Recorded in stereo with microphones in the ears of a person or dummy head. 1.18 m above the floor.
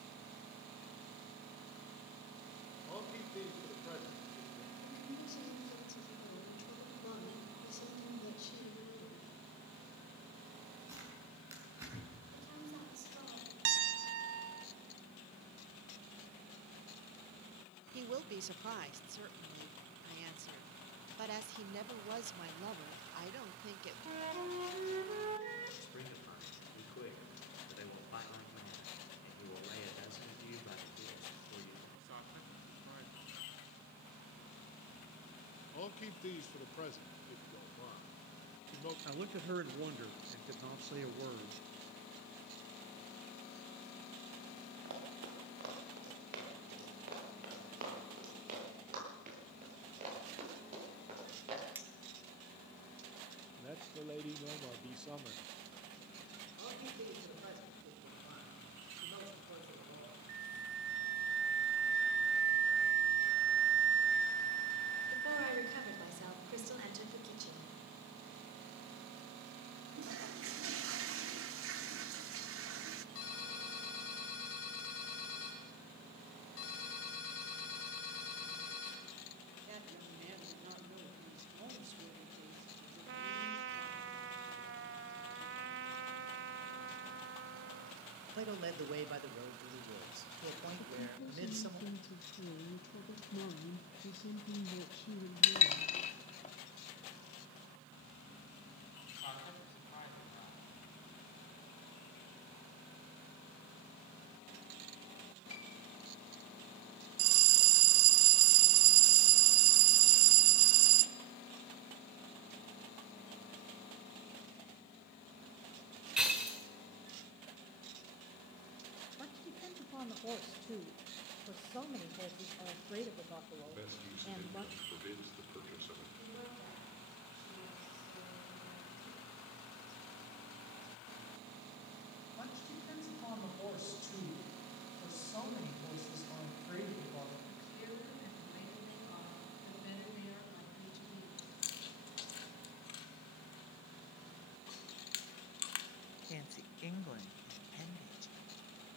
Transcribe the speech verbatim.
All keep these for the present. He will be surprised, certainly, I answered. But as he never was my lover, I don't think it... Spring upon it, be quick, for they will fight like mad, and he will lay a dozen of you by the heels before you. Softly, right. I'll keep these for the present, if you don't mind. I looked at her in wonder and could not say a word. That's the Lady Noma B. Summer. I'll keep these for the present, if you don't mind. She knows the place of the law. Before I recovered myself, Crystal entered the kitchen. That young man did not know he was home sweating things. Plato led the way by the road through the woods to a point where, amid some old... on the horse, too, for so many horses are afraid of the buffalo. Best use of ignorance forbids the purchase of it. Much depends upon the horse, too, for so many horses are afraid of the buffalo. The clearer and lighter they are, the better they are likely to be. Fancy England and Penn.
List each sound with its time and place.
2.9 s a man speaking: 10° left (ahead or behind), 5 m
4.8 s a woman speaking: 75° left (ahead or behind), 5 m
10.9 s tearing paper: 15° right (ahead or behind), 8 m
12.3 s a woman speaking: 85° right, 7 m
13.7 s a piano: 75° right (ahead or behind), 1.0 m
17.9 s a woman speaking: 55° right (ahead or behind), 0.6 m
24.1 s a flute: 40° right (ahead or behind), 2.5 m
25.8 s a man speaking: 65° left (ahead or behind), 4 m
32.0 s a man speaking: 65° right (ahead or behind), 1.5 m
35.7 s a man speaking: 35° left (ahead or behind), 0.8 m
39.0 s a man speaking: 55° right (ahead or behind), 0.8 m
44.9 s running footsteps: 70° right (ahead or behind), 6.5 m; by 51.6 s 35° right (ahead or behind), 14.5 m
51.8 s a clink: 10° right (ahead or behind), 1.8 m
53.6 s a man speaking: 10° right (ahead or behind), 0.7 m
56.6 s a man speaking: 85° right, 3.5 m
60.3 s a flute: 55° right (ahead or behind), 1.1 m
65.1 s a woman speaking: 75° right (ahead or behind), 4.5 m
69.9 s a toilet flushing: 70° right (ahead or behind), 0.7 m
73.2 s a ringtone: 80° left, 6 m
79.7 s a woman speaking: 40° right (ahead or behind), 3.5 m
83.1 s a trumpet: 60° right (ahead or behind), 0.9 m
88.3 s a man speaking: 65° right (ahead or behind), 1.6 m
90.8 s a woman speaking: 55° left (ahead or behind), 0.8 m
95.4 s dishes clattering: 35° left (ahead or behind), 1.4 m
99.1 s a man speaking: 35° left (ahead or behind), 7.5 m
105.5 s a piano: 80° left, 2.5 m
107.2 s a bell: 75° right (ahead or behind), 1.1 m
116.2 s breaking glass: 5° right (ahead or behind), 1.8 m
119.2 s a woman speaking: centre (ahead or behind), 1.2 m
123.7 s a man speaking: 15° right (ahead or behind), 4.5 m
126.2 s a woman speaking: 55° right (ahead or behind), 7 m
132.4 s a woman speaking: 15° left (ahead or behind), 8.5 m
137.5 s a woman speaking: 65° left (ahead or behind), 7.5 m
141.4 s chewing: 25° left (ahead or behind), 0.8 m
146.3 s a woman speaking: 60° left (ahead or behind), 0.5 m